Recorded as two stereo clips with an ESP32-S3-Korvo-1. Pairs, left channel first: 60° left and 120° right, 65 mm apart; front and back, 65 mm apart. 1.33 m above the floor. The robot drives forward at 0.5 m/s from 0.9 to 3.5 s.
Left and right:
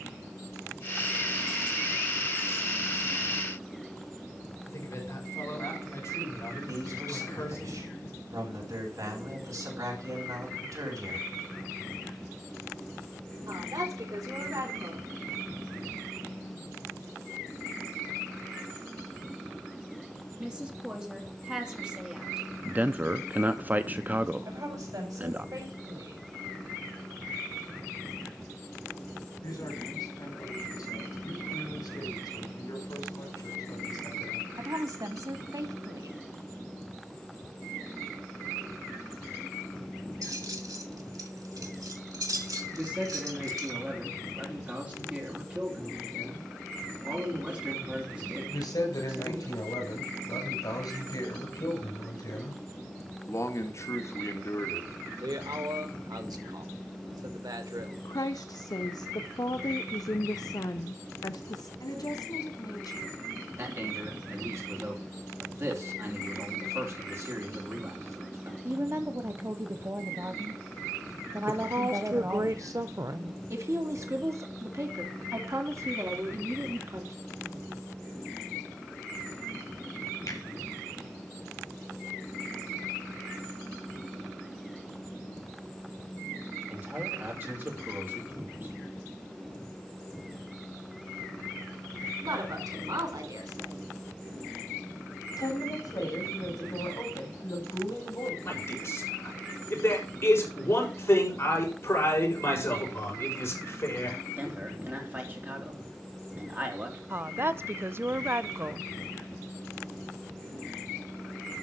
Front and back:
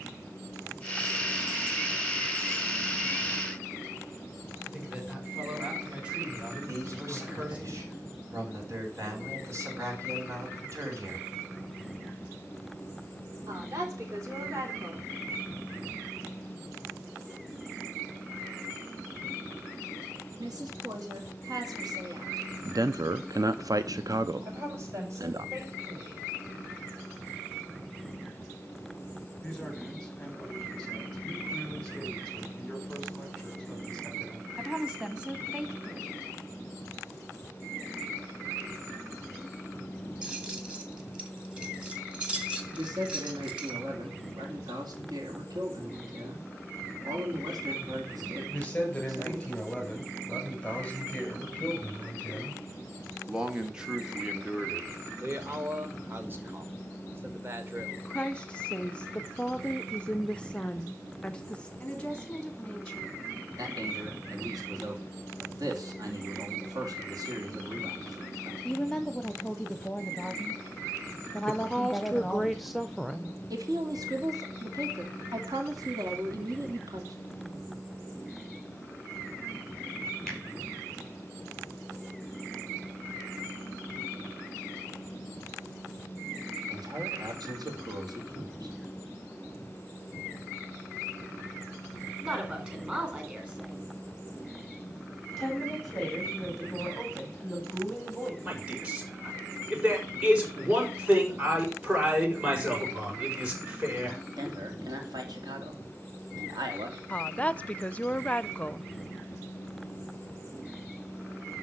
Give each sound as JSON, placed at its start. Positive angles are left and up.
{"t": 4.7, "sound": "a man speaking", "azimuth_deg": 105, "distance_m": 6.0}
{"t": 6.7, "sound": "a man speaking", "azimuth_deg": -140, "distance_m": 6.0}
{"t": 13.5, "sound": "a woman speaking", "azimuth_deg": -140, "distance_m": 4.5}
{"t": 20.4, "sound": "a woman speaking", "azimuth_deg": 160, "distance_m": 3.0}
{"t": 22.6, "sound": "a man speaking", "azimuth_deg": 180, "distance_m": 0.6}
{"t": 24.4, "sound": "a woman speaking", "azimuth_deg": -135, "distance_m": 6.0}
{"t": 29.4, "sound": "a man speaking", "azimuth_deg": 80, "distance_m": 4.0}
{"t": 34.6, "sound": "a woman speaking", "azimuth_deg": -105, "distance_m": 1.7}
{"t": 40.2, "sound": "keys jangling", "azimuth_deg": -105, "distance_m": 1.9}
{"t": 42.7, "sound": "a man speaking", "azimuth_deg": 165, "distance_m": 3.0}
{"t": 48.5, "sound": "a man speaking", "azimuth_deg": 75, "distance_m": 6.0}
{"t": 53.2, "sound": "a man speaking", "azimuth_deg": 100, "distance_m": 2.0}
{"t": 55.2, "sound": "a man speaking", "azimuth_deg": -125, "distance_m": 1.8}
{"t": 58.0, "sound": "a woman speaking", "azimuth_deg": 75, "distance_m": 0.5}
{"t": 61.8, "sound": "a woman speaking", "azimuth_deg": 75, "distance_m": 3.0}
{"t": 63.6, "sound": "a man speaking", "azimuth_deg": -165, "distance_m": 3.5}
{"t": 68.7, "sound": "a woman speaking", "azimuth_deg": -75, "distance_m": 0.8}
{"t": 71.5, "sound": "a woman speaking", "azimuth_deg": -90, "distance_m": 0.6}
{"t": 73.5, "sound": "a woman speaking", "azimuth_deg": -160, "distance_m": 2.5}
{"t": 80.3, "sound": "a finger snap", "azimuth_deg": 80, "distance_m": 4.0}
{"t": 86.7, "sound": "a man speaking", "azimuth_deg": 180, "distance_m": 3.5}
{"t": 92.2, "sound": "a woman speaking", "azimuth_deg": -110, "distance_m": 4.0}
{"t": 95.4, "sound": "a woman speaking", "azimuth_deg": 80, "distance_m": 3.5}
{"t": 98.4, "sound": "a man speaking", "azimuth_deg": 110, "distance_m": 5.0}
{"t": 104.3, "sound": "a man speaking", "azimuth_deg": 180, "distance_m": 3.0}
{"t": 107.1, "sound": "a woman speaking", "azimuth_deg": -70, "distance_m": 0.5}